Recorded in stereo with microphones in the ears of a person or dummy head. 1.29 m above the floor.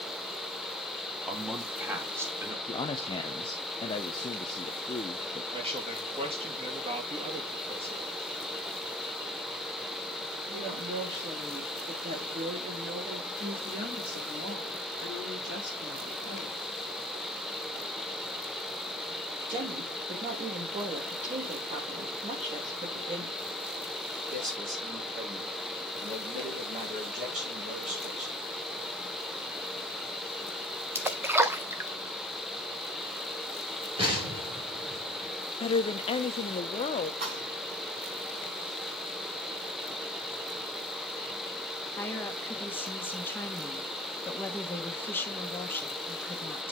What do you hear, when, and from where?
1.3 s a man speaking: centre (ahead or behind), 1.8 m; by 2.6 s 20° right (ahead or behind), 2.5 m
2.7 s a man speaking: 25° left (ahead or behind), 0.8 m
5.5 s a man speaking: 25° right (ahead or behind), 2.5 m
10.5 s a woman speaking: 35° right (ahead or behind), 2.0 m
13.3 s a woman speaking: 45° right (ahead or behind), 4 m
19.5 s a woman speaking: 35° right (ahead or behind), 3.5 m
24.3 s a man speaking: 40° right (ahead or behind), 3.5 m
30.9 s a splash: 10° right (ahead or behind), 0.6 m
34.0 s an explosion: 30° right (ahead or behind), 5.5 m
35.6 s a woman speaking: 30° left (ahead or behind), 0.7 m
37.2 s a thud: 45° right (ahead or behind), 3 m
42.0 s a woman speaking: 10° left (ahead or behind), 1.2 m